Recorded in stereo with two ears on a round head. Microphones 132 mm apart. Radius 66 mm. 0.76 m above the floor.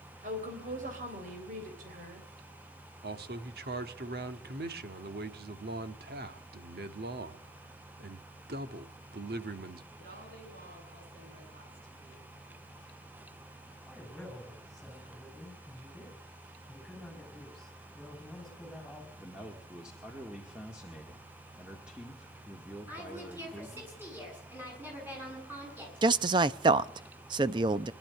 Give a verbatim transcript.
I will compose a homily and read it to her. Also, he charged a round commission on the wages of Lon Taft and Ned Long, and doubled the liveryman's. All day long, I rebel, said Did you hear? He could not get loose. Well, he almost pulled that off. The mouth was utterly fascinating, and her teeth revealed by I've lived here for sixty years, and I've never been on the pond yet. Just as I thought, said the old.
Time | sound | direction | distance
0.2 | a woman speaking | 55° right (ahead or behind) | 3.5 m
3.0 | a man speaking | 75° right (ahead or behind) | 1.4 m
10.0 | a woman speaking | 60° right (ahead or behind) | 7.5 m
13.8 | a man speaking | centre (ahead or behind) | 6.5 m
19.2 | a man speaking | 5° right (ahead or behind) | 1.9 m
22.9 | a woman speaking | 15° right (ahead or behind) | 8.5 m
26.0 | a man speaking | 30° right (ahead or behind) | 0.6 m